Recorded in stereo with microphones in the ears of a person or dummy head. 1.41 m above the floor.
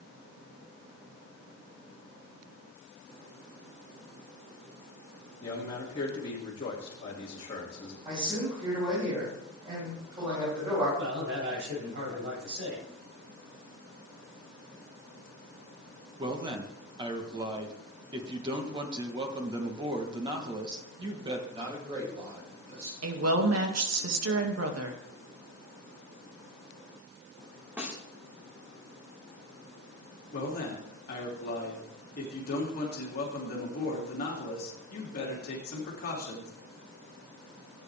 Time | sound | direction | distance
5.4 | a man speaking | 30° left (ahead or behind) | 2.5 m
8.1 | a man speaking | 30° right (ahead or behind) | 8 m
11.0 | a man speaking | 60° right (ahead or behind) | 8 m
16.2 | a man speaking | 20° right (ahead or behind) | 1.2 m
21.5 | a man speaking | 35° right (ahead or behind) | 6 m
23.0 | a woman speaking | 80° right | 2 m
27.8 | a snare drum | 5° right (ahead or behind) | 2.0 m
30.3 | a man speaking | 50° left (ahead or behind) | 2.5 m